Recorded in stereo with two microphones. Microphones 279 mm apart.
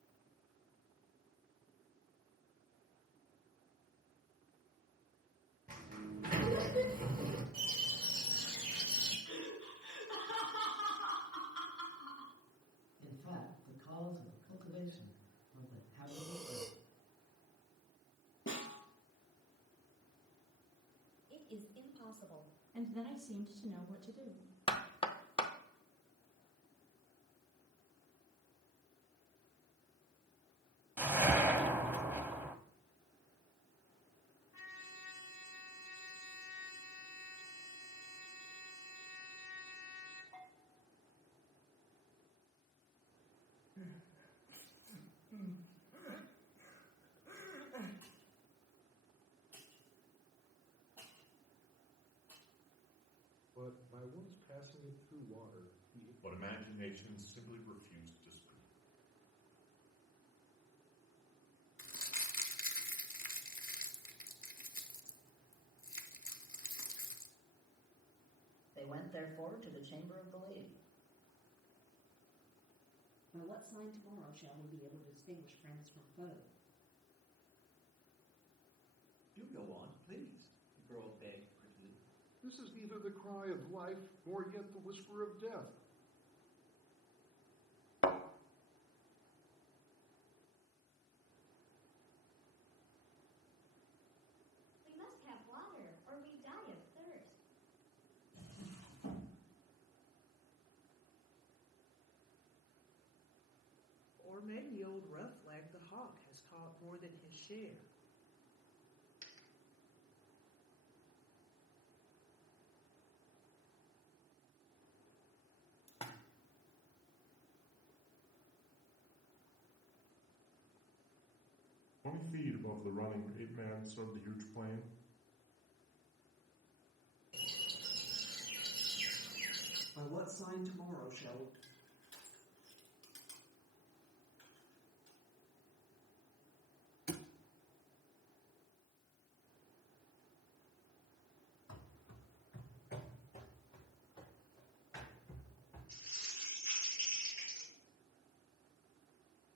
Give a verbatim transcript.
In fact, the cause of cultivation of the habitable earth. It is impossible. And then I seemed to know what to do. But by once passing it through water, he... But imagination simply refused to speak. They went therefore to the chamber of the lady. By what sign tomorrow shall we be able to distinguish friends from foes? Do go on, please, the girl begged prettily. This is neither the cry of life, nor yet the whisper of death. We must have water, or we die of thirst. Or maybe old Roughleg the hawk has caught more than his share. Twenty feet above the running ape-man stood the huge plane. By what sign tomorrow shall...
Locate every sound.
5.7 s a sliding door: 30° right (ahead or behind), 1.0 m
7.5 s a bird: 30° right (ahead or behind), 2 m
9.2 s laughter: 65° left (ahead or behind), 1.6 m
13.0 s a man speaking: 70° left (ahead or behind), 3.5 m
16.1 s breathing: centre (ahead or behind), 0.6 m
18.5 s a snare drum: 45° left (ahead or behind), 2 m
21.3 s a woman speaking: 20° left (ahead or behind), 1.7 m
22.7 s a woman speaking: centre (ahead or behind), 3 m
24.7 s knocking: 20° left (ahead or behind), 0.5 m
31.0 s a whoosh: 5° right (ahead or behind), 0.6 m
34.5 s a trumpet: 85° left, 0.8 m
40.3 s a bell: 25° right (ahead or behind), 1.1 m
43.8 s crying: 10° left (ahead or behind), 1.6 m
48.0 s a pop: 5° right (ahead or behind), 3.5 m
53.5 s a man speaking: 20° right (ahead or behind), 1.3 m
56.2 s a man speaking: 30° left (ahead or behind), 1.5 m
61.8 s crumpling: 50° left (ahead or behind), 0.7 m
68.8 s a man speaking: 10° left (ahead or behind), 2.5 m
73.3 s a woman speaking: 30° right (ahead or behind), 4 m
79.3 s a man speaking: 10° left (ahead or behind), 3 m
82.4 s a man speaking: 5° right (ahead or behind), 0.9 m
88.0 s a thud: 45° left (ahead or behind), 0.6 m
94.8 s a woman speaking: 30° right (ahead or behind), 2.5 m
98.3 s a drawer: 55° left (ahead or behind), 4 m
104.2 s a woman speaking: 35° left (ahead or behind), 0.8 m
109.2 s a dropped coin: 70° right (ahead or behind), 1.4 m
115.9 s a splash: 20° left (ahead or behind), 0.9 m
122.0 s a man speaking: 45° left (ahead or behind), 1.1 m
127.3 s a bird: 30° right (ahead or behind), 1.1 m
129.9 s a woman speaking: 10° left (ahead or behind), 4 m
131.5 s crushing: 50° left (ahead or behind), 2 m
137.1 s a thud: 35° right (ahead or behind), 0.7 m
141.7 s running footsteps: 70° left (ahead or behind), 1.1 m; by 145.8 s 10° left (ahead or behind), 4.5 m
145.9 s crumpling: 35° left (ahead or behind), 4 m